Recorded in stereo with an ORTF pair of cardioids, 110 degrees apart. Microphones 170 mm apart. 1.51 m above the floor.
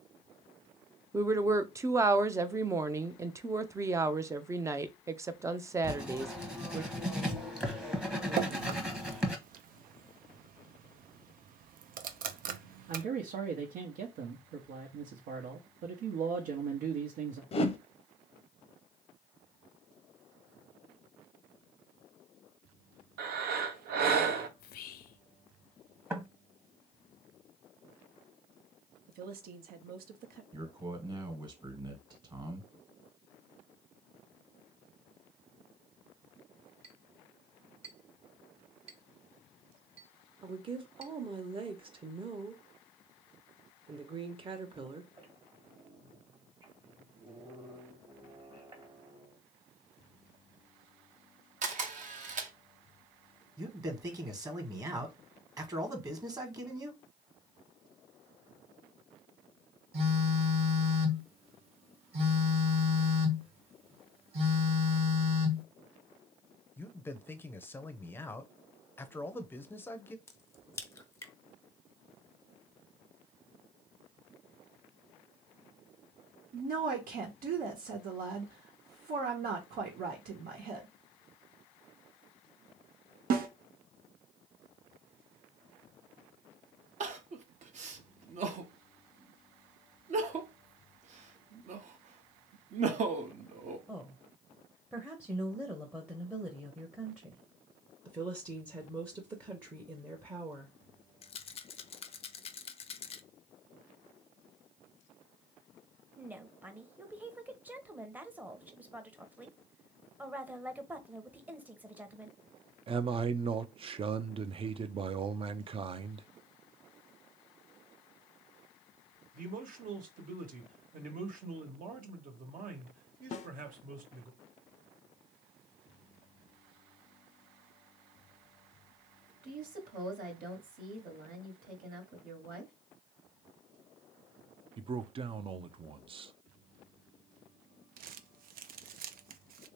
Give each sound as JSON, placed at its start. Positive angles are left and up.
{"t": 1.1, "sound": "a woman speaking", "azimuth_deg": -15, "distance_m": 0.5}
{"t": 5.8, "sound": "writing", "azimuth_deg": -5, "distance_m": 0.9}
{"t": 8.4, "sound": "dripping", "azimuth_deg": -55, "distance_m": 0.5}
{"t": 12.9, "sound": "a man speaking", "azimuth_deg": -70, "distance_m": 1.0}
{"t": 17.5, "sound": "a whoosh", "azimuth_deg": 35, "distance_m": 0.7}
{"t": 23.2, "sound": "breathing", "azimuth_deg": -65, "distance_m": 0.8}
{"t": 24.6, "sound": "whispering", "azimuth_deg": 65, "distance_m": 0.6}
{"t": 26.1, "sound": "knocking", "azimuth_deg": -15, "distance_m": 1.0}
{"t": 29.1, "sound": "a woman speaking", "azimuth_deg": -65, "distance_m": 0.9}
{"t": 30.5, "sound": "a man speaking", "azimuth_deg": -25, "distance_m": 1.4}
{"t": 36.8, "sound": "a clink", "azimuth_deg": -40, "distance_m": 1.1}
{"t": 40.4, "sound": "a woman speaking", "azimuth_deg": -35, "distance_m": 1.0}
{"t": 45.2, "sound": "a squeak", "azimuth_deg": -30, "distance_m": 1.4}
{"t": 51.6, "sound": "a camera shutter", "azimuth_deg": -50, "distance_m": 1.0}
{"t": 53.6, "sound": "a man speaking", "azimuth_deg": -20, "distance_m": 1.3}
{"t": 59.9, "sound": "a phone buzzing", "azimuth_deg": -35, "distance_m": 1.2}
{"t": 66.8, "sound": "a man speaking", "azimuth_deg": 10, "distance_m": 0.7}
{"t": 70.3, "sound": "a crack", "azimuth_deg": 15, "distance_m": 0.6}
{"t": 76.5, "sound": "a woman speaking", "azimuth_deg": -70, "distance_m": 1.2}
{"t": 83.3, "sound": "a snare drum", "azimuth_deg": -60, "distance_m": 0.8}
{"t": 87.0, "sound": "crying", "azimuth_deg": -45, "distance_m": 0.8}
{"t": 93.9, "sound": "a woman speaking", "azimuth_deg": -5, "distance_m": 0.8}
{"t": 98.0, "sound": "a woman speaking", "azimuth_deg": -20, "distance_m": 0.9}
{"t": 101.2, "sound": "a rattle", "azimuth_deg": 35, "distance_m": 0.5}
{"t": 106.2, "sound": "a woman speaking", "azimuth_deg": -10, "distance_m": 0.9}
{"t": 112.9, "sound": "a man speaking", "azimuth_deg": -35, "distance_m": 0.5}
{"t": 119.3, "sound": "a man speaking", "azimuth_deg": -60, "distance_m": 1.3}
{"t": 123.3, "sound": "a snare drum", "azimuth_deg": 45, "distance_m": 0.5}
{"t": 129.4, "sound": "a woman speaking", "azimuth_deg": -60, "distance_m": 1.3}
{"t": 134.8, "sound": "a man speaking", "azimuth_deg": -30, "distance_m": 0.5}
{"t": 138.0, "sound": "crumpling", "azimuth_deg": -60, "distance_m": 0.5}